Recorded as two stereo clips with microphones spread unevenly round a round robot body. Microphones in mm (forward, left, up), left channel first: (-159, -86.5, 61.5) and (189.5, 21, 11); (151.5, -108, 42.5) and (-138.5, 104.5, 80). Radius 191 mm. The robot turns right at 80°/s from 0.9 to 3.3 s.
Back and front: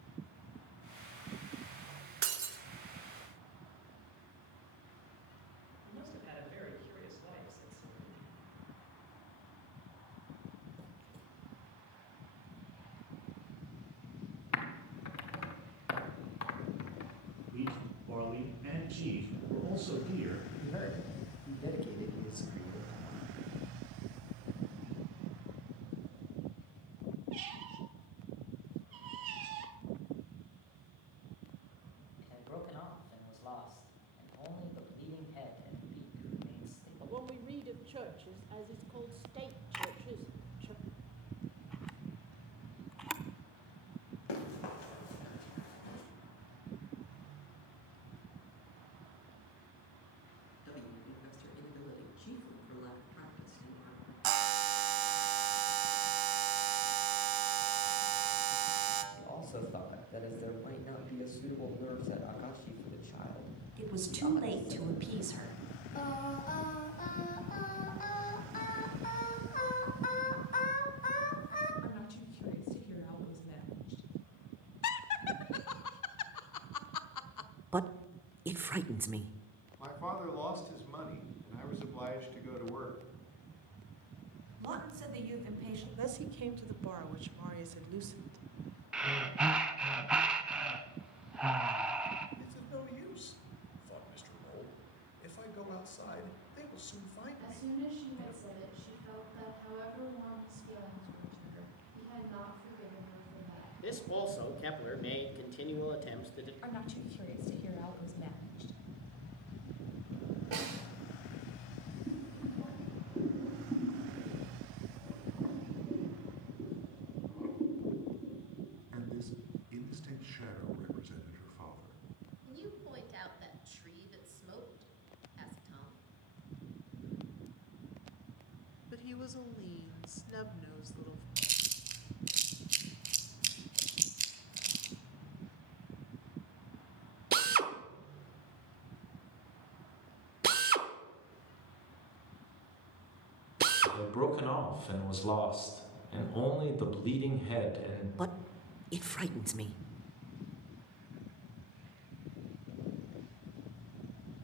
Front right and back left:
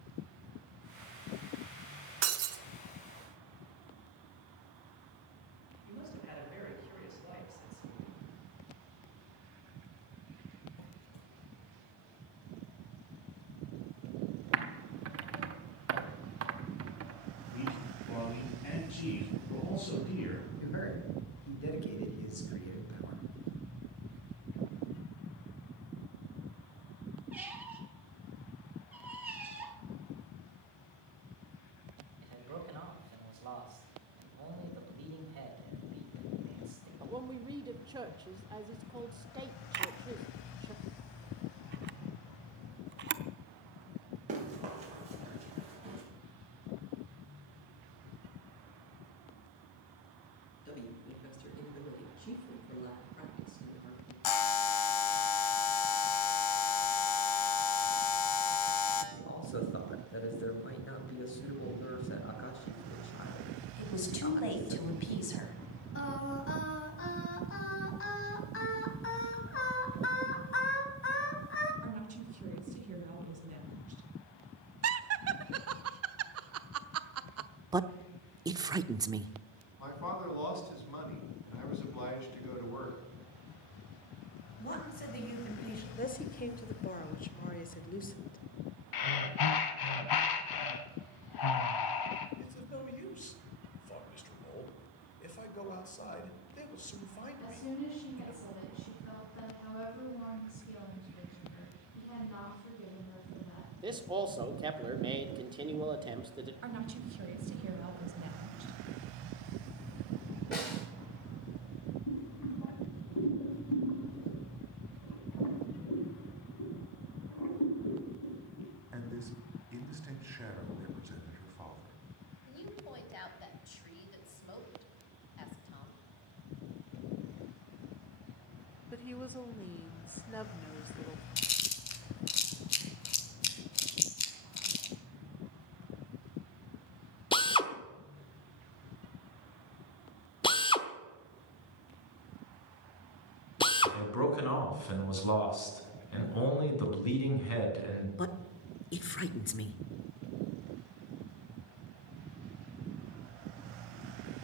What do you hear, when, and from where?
2.2 s breaking glass: 85° left, 1.5 m; by 2.6 s 115° left, 1.5 m
5.8 s a man speaking: straight ahead, 10 m
10.8 s a squeak: 60° right, 2.5 m
14.5 s typing on a keyboard: 170° left, 1.6 m
17.5 s a man speaking: 25° right, 4.5 m
20.6 s a man speaking: 80° right, 3.5 m
27.3 s a squeak: 60° left, 1.6 m
32.2 s a man speaking: 170° right, 2.5 m
37.0 s a woman speaking: 65° left, 0.9 m
39.7 s a camera shutter: 95° left, 0.7 m
44.3 s running footsteps: 145° right, 5.5 m; by 46.0 s 140° right, 7 m
50.6 s a man speaking: 105° right, 6.5 m
54.2 s a buzzer: 15° right, 1.6 m
59.1 s a man speaking: 90° right, 2.5 m
63.8 s a woman speaking: 25° right, 3.5 m
66.0 s singing: 90° right, 2.5 m
71.8 s a woman speaking: 145° right, 4.5 m
74.8 s laughter: straight behind, 1.1 m
77.7 s a man speaking: 65° left, 0.8 m
79.8 s a man speaking: 75° right, 4.5 m
84.6 s a woman speaking: 30° left, 3.5 m
86.0 s a woman speaking: 20° left, 1.4 m
88.9 s breathing: 70° right, 1.2 m
92.4 s a man speaking: 100° right, 2.5 m
97.4 s a woman speaking: 15° left, 5 m
103.8 s a man speaking: 140° right, 1.5 m
106.6 s a woman speaking: 160° right, 3 m
110.5 s a snare drum: 30° left, 8.5 m
112.1 s boiling: 75° right, 3.5 m
118.9 s a man speaking: 60° left, 2.5 m
122.5 s a woman speaking: 40° right, 3 m
128.9 s a woman speaking: 110° right, 1.0 m
131.4 s chewing: 35° right, 1.7 m
137.3 s a drill: 15° left, 1.0 m
143.8 s a man speaking: 85° right, 4.5 m
148.2 s a man speaking: 65° right, 1.0 m